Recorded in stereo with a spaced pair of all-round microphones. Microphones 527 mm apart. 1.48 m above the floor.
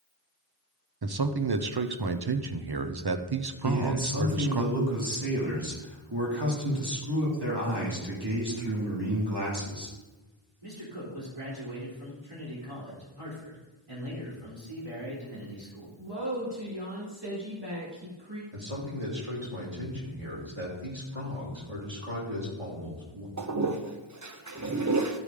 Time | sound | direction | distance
1.0 | a man speaking | 45° right (ahead or behind) | 0.7 m
3.6 | a man speaking | 45° right (ahead or behind) | 3 m
10.6 | a man speaking | 80° right | 3.5 m
16.0 | a woman speaking | 50° right (ahead or behind) | 2 m
18.5 | a man speaking | 85° right | 3 m
23.4 | a toilet flushing | 35° right (ahead or behind) | 0.7 m